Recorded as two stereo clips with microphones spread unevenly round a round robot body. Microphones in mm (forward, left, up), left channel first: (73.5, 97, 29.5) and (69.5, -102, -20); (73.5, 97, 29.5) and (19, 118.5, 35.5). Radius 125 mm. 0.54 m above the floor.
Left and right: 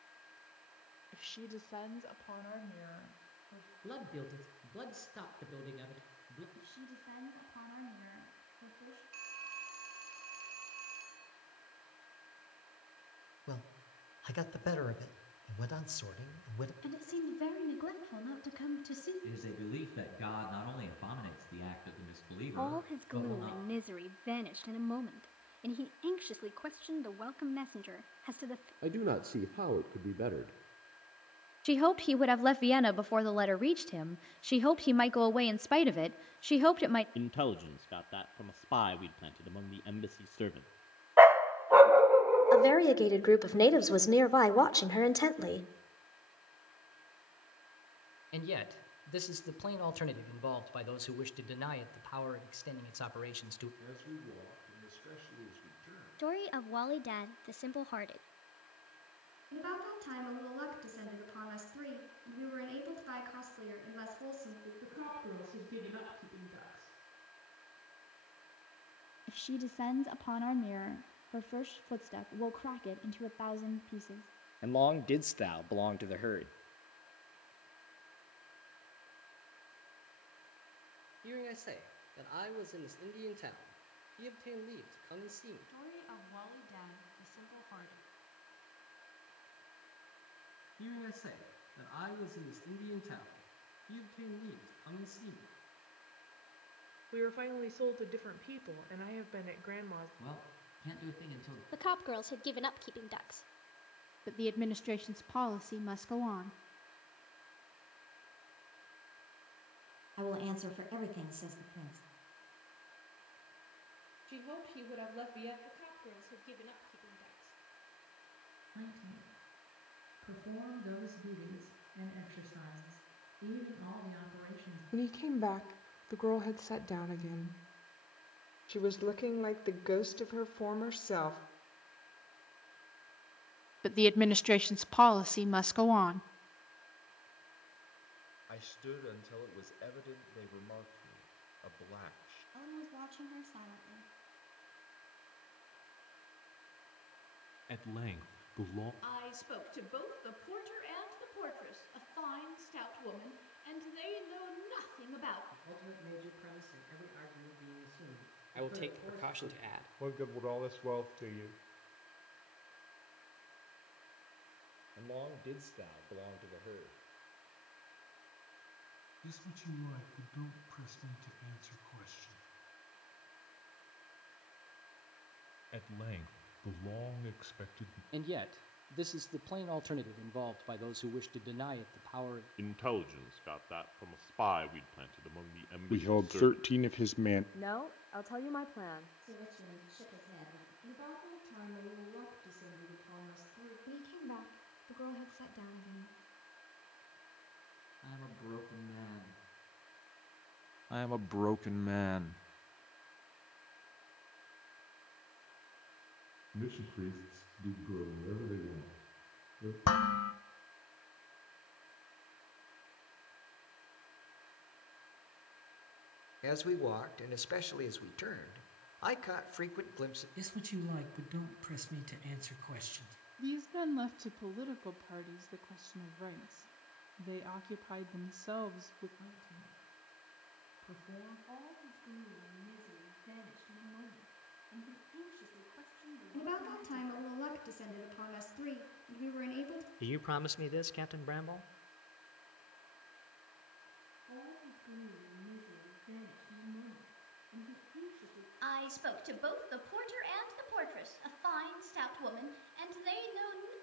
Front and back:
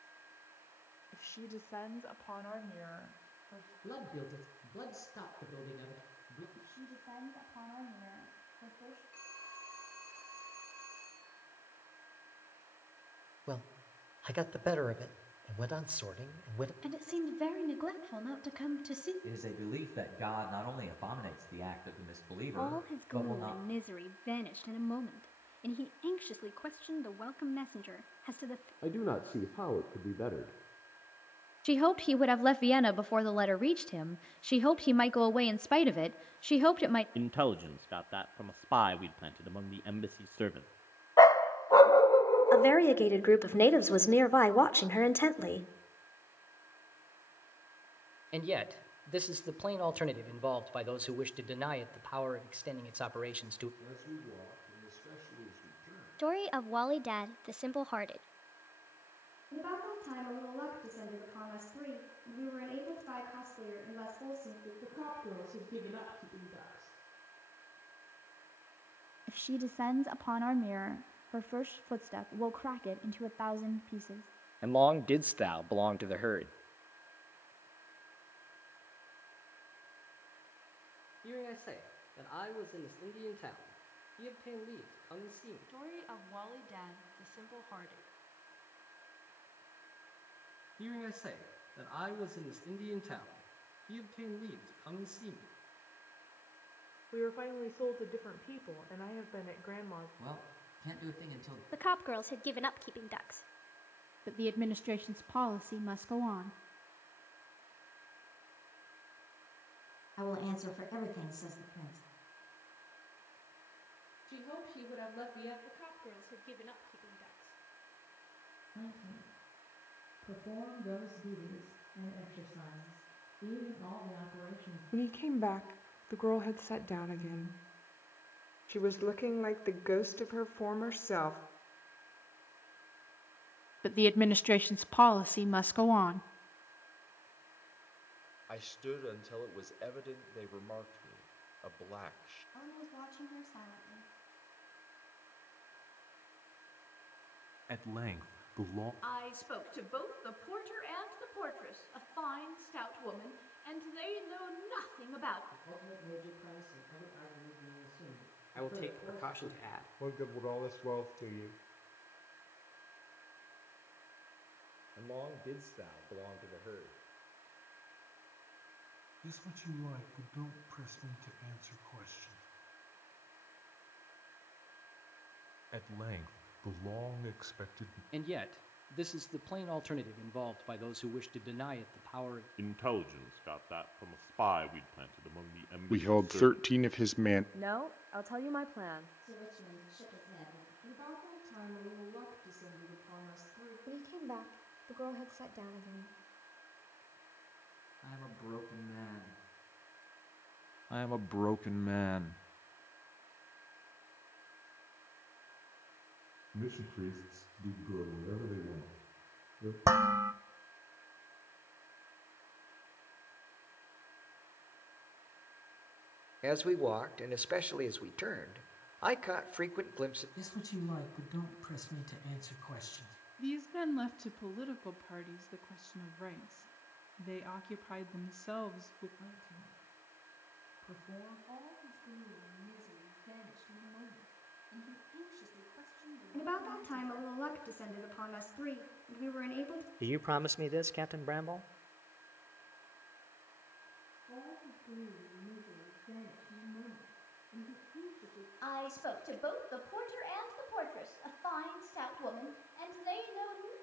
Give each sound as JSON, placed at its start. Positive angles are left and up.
{"t": 1.1, "sound": "a woman speaking", "azimuth_deg": -20, "distance_m": 1.6}
{"t": 3.8, "sound": "a man speaking", "azimuth_deg": 0, "distance_m": 6.5}
{"t": 6.5, "sound": "a woman speaking", "azimuth_deg": -135, "distance_m": 4.0}
{"t": 9.1, "sound": "a phone ringing", "azimuth_deg": -105, "distance_m": 7.5}
{"t": 13.5, "sound": "a man speaking", "azimuth_deg": 95, "distance_m": 2.5}
{"t": 16.8, "sound": "a woman speaking", "azimuth_deg": 80, "distance_m": 5.5}
{"t": 19.2, "sound": "a man speaking", "azimuth_deg": 135, "distance_m": 3.0}
{"t": 22.6, "sound": "a woman speaking", "azimuth_deg": -35, "distance_m": 1.0}
{"t": 28.8, "sound": "a man speaking", "azimuth_deg": -80, "distance_m": 1.1}
{"t": 31.6, "sound": "a woman speaking", "azimuth_deg": -40, "distance_m": 0.7}
{"t": 37.1, "sound": "a man speaking", "azimuth_deg": 145, "distance_m": 0.6}
{"t": 41.2, "sound": "a dog barking", "azimuth_deg": -10, "distance_m": 1.2}
{"t": 42.5, "sound": "a woman speaking", "azimuth_deg": 10, "distance_m": 2.0}
{"t": 48.3, "sound": "a man speaking", "azimuth_deg": 90, "distance_m": 2.0}
{"t": 53.8, "sound": "a man speaking", "azimuth_deg": -145, "distance_m": 7.0}
{"t": 56.2, "sound": "a woman speaking", "azimuth_deg": 80, "distance_m": 0.7}
{"t": 59.5, "sound": "a woman speaking", "azimuth_deg": -125, "distance_m": 8.0}
{"t": 64.8, "sound": "a woman speaking", "azimuth_deg": -130, "distance_m": 8.0}
{"t": 69.3, "sound": "a woman speaking", "azimuth_deg": 150, "distance_m": 0.9}
{"t": 74.6, "sound": "a man speaking", "azimuth_deg": 120, "distance_m": 0.7}
{"t": 81.2, "sound": "a man speaking", "azimuth_deg": -85, "distance_m": 2.0}
{"t": 85.7, "sound": "a woman speaking", "azimuth_deg": 85, "distance_m": 4.5}
{"t": 90.8, "sound": "a man speaking", "azimuth_deg": 80, "distance_m": 5.0}
{"t": 97.1, "sound": "a woman speaking", "azimuth_deg": -75, "distance_m": 1.7}
{"t": 100.2, "sound": "a man speaking", "azimuth_deg": 165, "distance_m": 5.5}
{"t": 101.7, "sound": "a woman speaking", "azimuth_deg": 15, "distance_m": 1.5}
{"t": 104.3, "sound": "a woman speaking", "azimuth_deg": -165, "distance_m": 0.7}
{"t": 110.2, "sound": "a woman speaking", "azimuth_deg": -30, "distance_m": 6.0}
{"t": 114.3, "sound": "a woman speaking", "azimuth_deg": -30, "distance_m": 9.0}
{"t": 115.7, "sound": "a woman speaking", "azimuth_deg": 35, "distance_m": 10.0}
{"t": 118.8, "sound": "a woman speaking", "azimuth_deg": -85, "distance_m": 9.0}
{"t": 124.9, "sound": "a woman speaking", "azimuth_deg": 10, "distance_m": 1.9}
{"t": 128.7, "sound": "a woman speaking", "azimuth_deg": 20, "distance_m": 1.9}
{"t": 133.8, "sound": "a woman speaking", "azimuth_deg": -15, "distance_m": 0.8}
{"t": 138.5, "sound": "a man speaking", "azimuth_deg": 65, "distance_m": 2.5}
{"t": 142.5, "sound": "a woman speaking", "azimuth_deg": -35, "distance_m": 5.0}
{"t": 147.7, "sound": "a man speaking", "azimuth_deg": 155, "distance_m": 1.4}
{"t": 149.0, "sound": "a woman speaking", "azimuth_deg": 35, "distance_m": 6.5}
{"t": 155.5, "sound": "a man speaking", "azimuth_deg": -60, "distance_m": 9.0}
{"t": 158.6, "sound": "a man speaking", "azimuth_deg": -60, "distance_m": 2.0}
{"t": 160.0, "sound": "a man speaking", "azimuth_deg": -15, "distance_m": 1.7}
{"t": 165.0, "sound": "a man speaking", "azimuth_deg": -145, "distance_m": 1.4}
{"t": 169.2, "sound": "a man speaking", "azimuth_deg": 120, "distance_m": 4.5}
{"t": 175.7, "sound": "a man speaking", "azimuth_deg": 160, "distance_m": 1.7}
{"t": 178.1, "sound": "a man speaking", "azimuth_deg": -120, "distance_m": 0.8}
{"t": 182.6, "sound": "a man speaking", "azimuth_deg": -160, "distance_m": 0.9}
{"t": 185.9, "sound": "a man speaking", "azimuth_deg": 45, "distance_m": 0.6}
{"t": 187.5, "sound": "a woman speaking", "azimuth_deg": 175, "distance_m": 0.9}
{"t": 189.2, "sound": "a woman speaking", "azimuth_deg": -30, "distance_m": 8.0}
{"t": 190.8, "sound": "a woman speaking", "azimuth_deg": -160, "distance_m": 7.5}
{"t": 193.9, "sound": "a woman speaking", "azimuth_deg": 130, "distance_m": 3.0}
{"t": 198.0, "sound": "a man speaking", "azimuth_deg": 20, "distance_m": 7.0}
{"t": 200.9, "sound": "a man speaking", "azimuth_deg": -30, "distance_m": 0.7}
{"t": 206.5, "sound": "a man speaking", "azimuth_deg": -170, "distance_m": 5.5}
{"t": 209.8, "sound": "dishes clattering", "azimuth_deg": 125, "distance_m": 2.0}
{"t": 216.4, "sound": "a man speaking", "azimuth_deg": 95, "distance_m": 2.5}
{"t": 220.4, "sound": "a man speaking", "azimuth_deg": -45, "distance_m": 3.5}
{"t": 223.4, "sound": "a woman speaking", "azimuth_deg": -90, "distance_m": 1.2}
{"t": 229.2, "sound": "a woman speaking", "azimuth_deg": 20, "distance_m": 6.0}
{"t": 231.5, "sound": "a woman speaking", "azimuth_deg": -170, "distance_m": 4.5}
{"t": 236.3, "sound": "a woman speaking", "azimuth_deg": 35, "distance_m": 6.0}
{"t": 240.0, "sound": "a man speaking", "azimuth_deg": 115, "distance_m": 1.2}
{"t": 244.3, "sound": "a woman speaking", "azimuth_deg": -80, "distance_m": 6.5}
{"t": 248.6, "sound": "a woman speaking", "azimuth_deg": -70, "distance_m": 3.5}